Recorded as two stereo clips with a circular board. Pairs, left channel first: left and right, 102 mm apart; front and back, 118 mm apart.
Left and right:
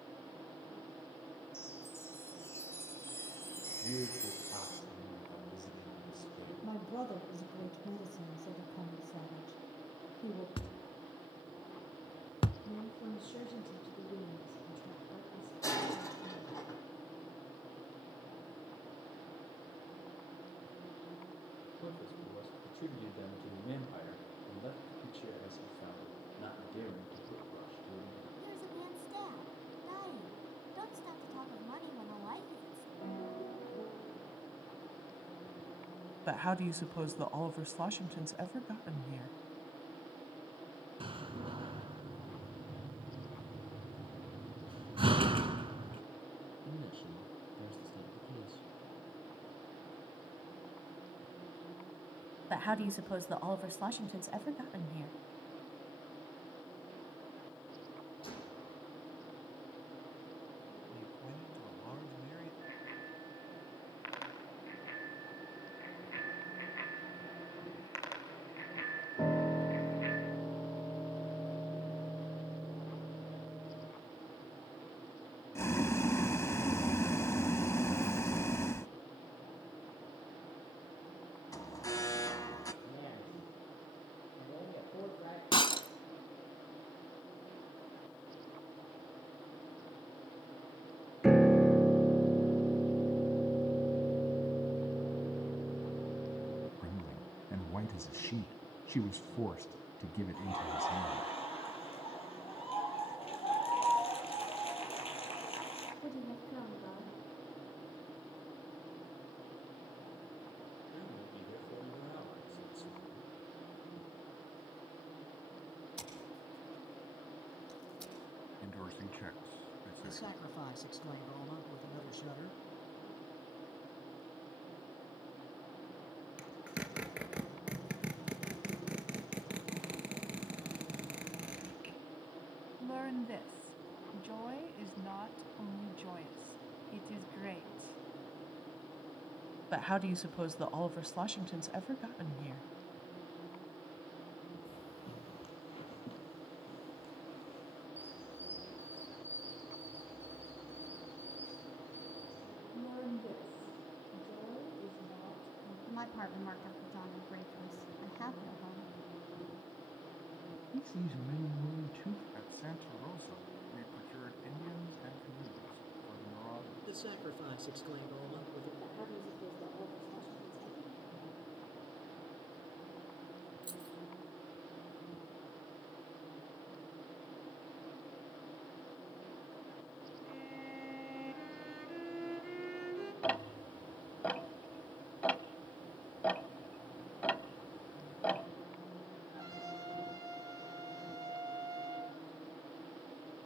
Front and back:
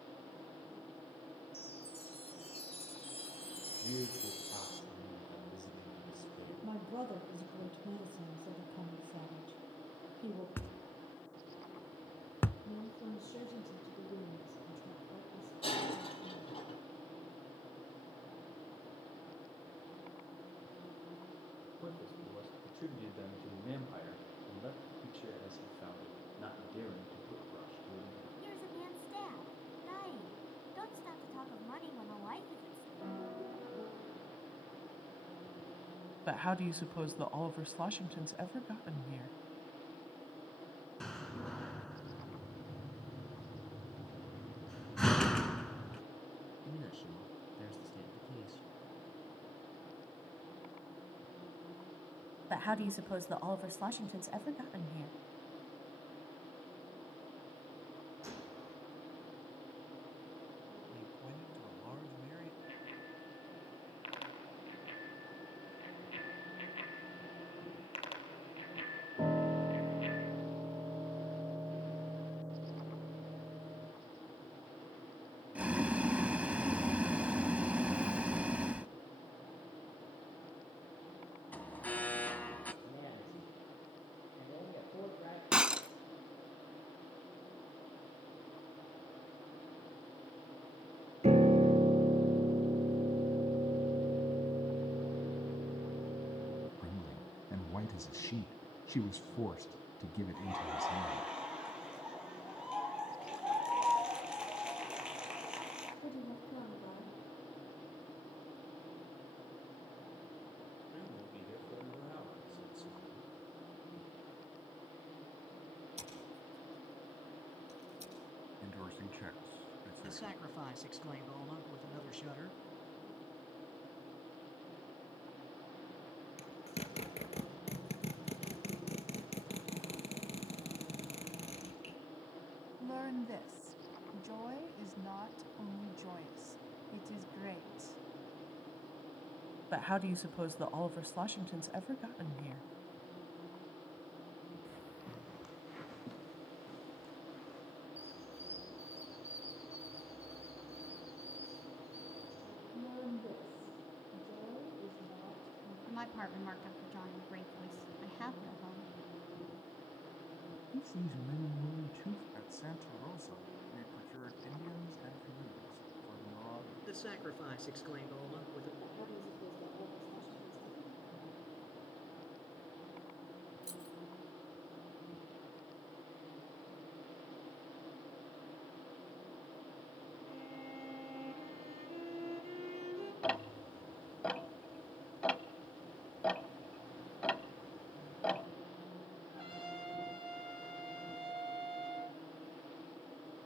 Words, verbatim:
Beautiful past movie by visiting the spirit. My brother is a great medicine, said the cunning savage. He will run from certainty to the winds and track darkness. Porthos was attributed them to the vampire and left the picture as he found it, not daring to put brush to it. Here's a man stabbed, dying. Don't stop to talk of money when the life is at stake. But how do you suppose the Oliver Sloshingtons ever gotten here? In that scene, there's the state of the case. But how do you suppose the Oliver Sloshingtons ever gotten here? As a sheet, she was forced to give it into his hand. Would you have come, Bob? I won't be here for another hour, said Susan. Endorsing checks, et cetera. The sacrifice, exclaimed Alma with another shudder. Learn this. Joy is not only joyous, it is great. But how do you suppose the Oliver Sloshingtons ever gotten here? Learn this. Joy is not... For my part, remarked Doctor John in a great voice, I have no home. He sees many moving too. At Santa Rosa, we procured Indians and canoes for the marauders. The sacrifice, exclaimed Alma with a... How do you suppose the Oliver Sloshingtons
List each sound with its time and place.
1.5 s a chime: 25° left, 1.2 m
3.8 s a man speaking: 50° left, 5.5 m
6.6 s a woman speaking: 140° left, 5.5 m
10.6 s a thud: 70° left, 0.6 m
12.7 s a woman speaking: 55° left, 6 m
15.6 s breaking glass: 35° left, 4.5 m
21.8 s a man speaking: 100° left, 6.5 m
28.4 s a woman speaking: 70° right, 2 m
33.0 s a piano: 115° left, 7 m
36.3 s a woman speaking: 120° right, 1.0 m
41.0 s a door slam: 85° right, 2 m
46.6 s a man speaking: 90° right, 2.5 m
52.5 s a woman speaking: 135° right, 1.5 m
58.2 s a gunshot: 115° left, 6.5 m
60.9 s a man speaking: 130° left, 1.8 m
62.6 s a bicycle bell: 35° left, 4 m
69.2 s a piano: 135° left, 9 m
75.5 s boiling: 115° left, 0.5 m
81.5 s an alarm: 70° left, 1.5 m
82.8 s a man speaking: 55° left, 6 m
85.5 s breaking glass: 100° left, 1.1 m
91.2 s a piano: 175° right, 1.1 m
96.8 s a man speaking: 45° left, 1.2 m
100.3 s laughter: 100° left, 5.5 m
106.0 s a woman speaking: 40° left, 9.5 m
110.9 s a man speaking: 100° left, 7.5 m
116.0 s scissors: 170° left, 9.5 m
118.6 s a man speaking: 130° left, 1.2 m
120.0 s a man speaking: 100° left, 1.4 m
126.4 s a zipper: 10° right, 2.5 m
132.8 s a woman speaking: 150° right, 1.1 m
139.7 s a woman speaking: 155° right, 0.9 m
144.7 s footsteps: 115° left, 1.1 m; by 147.9 s 85° left, 4.5 m
148.0 s a squeak: 155° left, 5 m
152.7 s a woman speaking: 125° left, 7 m
155.9 s a woman speaking: 85° left, 1.5 m
160.7 s a man speaking: 30° left, 1.7 m
162.3 s a man speaking: 40° left, 1.8 m
166.8 s a man speaking: 80° right, 3.5 m
168.8 s a woman speaking: 20° left, 5.5 m
173.6 s keys jangling: 125° right, 2.5 m
180.3 s a violin: 175° right, 3.5 m
183.2 s ticking: 60° left, 1.0 m
189.3 s a trumpet: 145° right, 5.5 m